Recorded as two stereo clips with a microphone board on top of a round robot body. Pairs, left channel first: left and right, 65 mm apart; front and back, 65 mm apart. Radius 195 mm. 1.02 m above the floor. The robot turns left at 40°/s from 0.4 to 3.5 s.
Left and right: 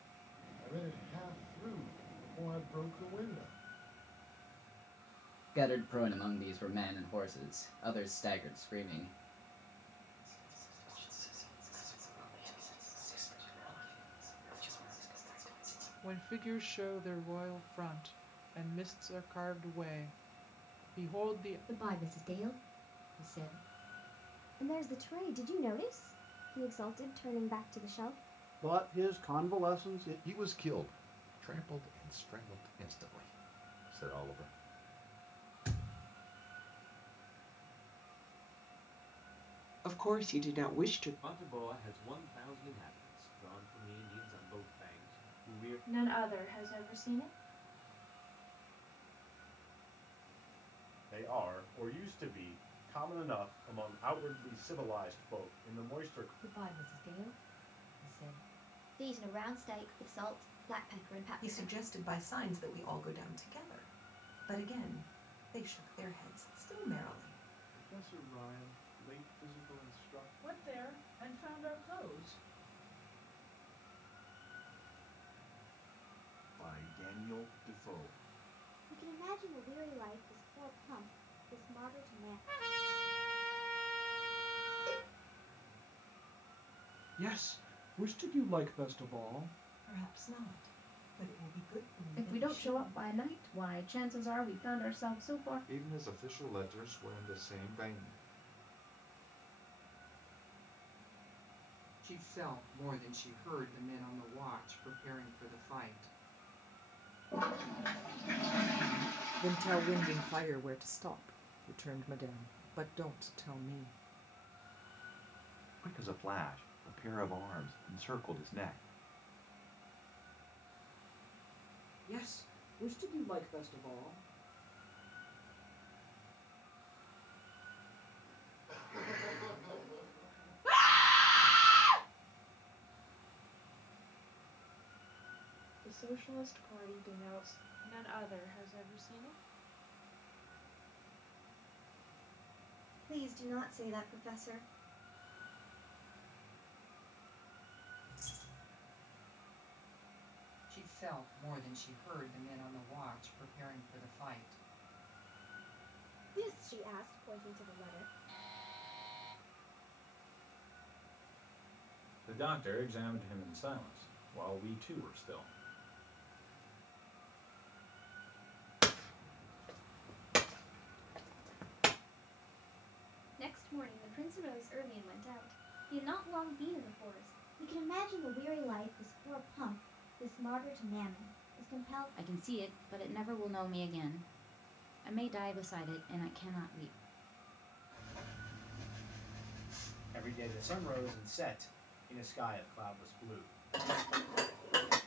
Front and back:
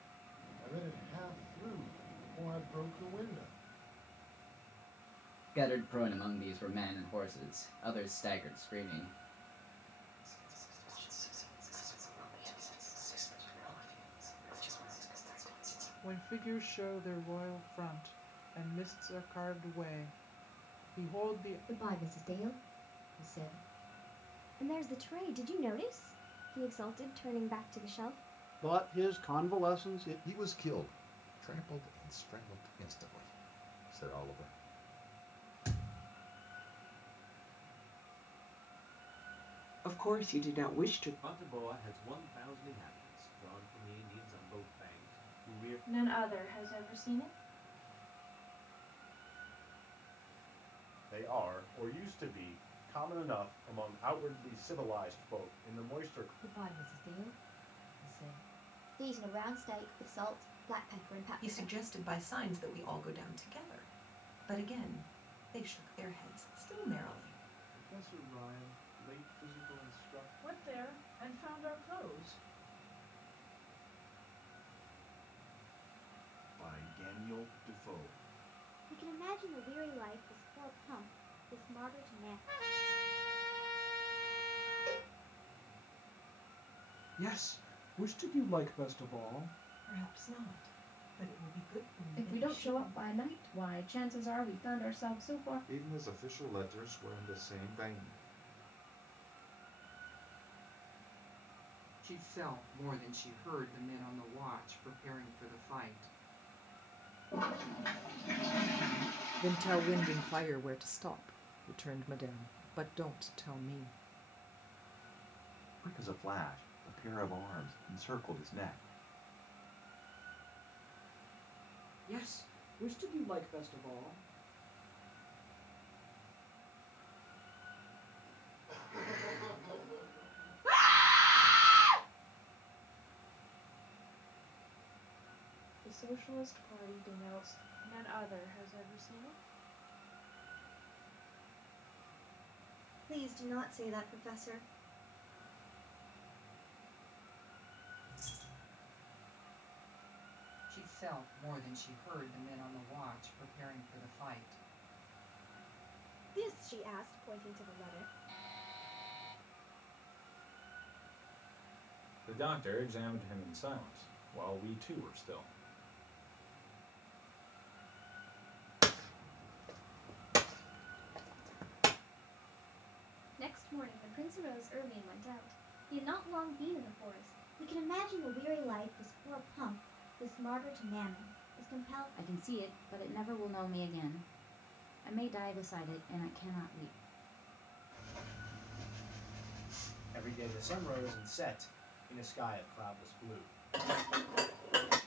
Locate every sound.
0.6 s a man speaking: 150° right, 1.1 m; by 3.6 s 95° left, 1.1 m
5.5 s a man speaking: 60° left, 0.5 m
10.2 s whispering: 145° right, 0.7 m
16.0 s a woman speaking: 15° right, 0.7 m
21.7 s a woman speaking: 5° right, 1.3 m
24.6 s a woman speaking: 100° left, 0.6 m
28.6 s a man speaking: 75° right, 0.6 m
30.2 s a man speaking: 25° right, 0.6 m
35.6 s a thud: 150° right, 1.9 m
39.8 s a woman speaking: 20° left, 0.8 m
41.2 s a man speaking: 175° right, 2.0 m
45.9 s a woman speaking: 50° left, 1.5 m
51.1 s a man speaking: 160° right, 1.8 m
56.4 s a woman speaking: 145° right, 1.8 m
59.0 s a woman speaking: 170° right, 0.7 m
61.4 s a woman speaking: 90° left, 1.4 m
67.8 s a man speaking: 150° left, 1.1 m
70.4 s a woman speaking: 160° left, 1.5 m
76.6 s a man speaking: 80° left, 0.9 m
78.9 s a woman speaking: 115° right, 0.5 m
82.5 s a trumpet: 160° left, 0.9 m
84.9 s a cowbell: 160° right, 1.7 m
87.2 s a man speaking: 35° right, 0.8 m
89.9 s a woman speaking: 70° left, 1.5 m
92.2 s a woman speaking: 35° left, 0.9 m
95.7 s a man speaking: 160° right, 1.1 m
102.0 s a woman speaking: 135° right, 1.6 m
107.3 s a toilet flushing: 40° left, 0.6 m
109.4 s a woman speaking: 110° right, 0.6 m
115.8 s a man speaking: 25° left, 0.6 m
122.1 s a man speaking: 135° left, 1.0 m
128.2 s laughter: 170° left, 2 m
130.7 s a scream: 160° left, 0.7 m
135.8 s a woman speaking: 15° left, 1.2 m
137.8 s a woman speaking: straight behind, 0.9 m
143.1 s a woman speaking: 135° right, 1.0 m
148.1 s a dropped coin: 70° left, 1.8 m
150.7 s a woman speaking: 175° left, 2 m
156.3 s a woman speaking: 105° right, 0.6 m
158.3 s a buzzer: straight behind, 1.9 m
162.3 s a man speaking: 145° right, 1.0 m
168.8 s hammering: 170° right, 0.6 m
173.4 s a woman speaking: 175° left, 1.4 m
177.6 s a woman speaking: 160° right, 0.9 m
182.2 s a woman speaking: 5° right, 0.7 m
187.9 s writing: 140° right, 1.0 m
190.1 s a man speaking: 40° left, 1.3 m
193.7 s dishes clattering: 125° left, 0.6 m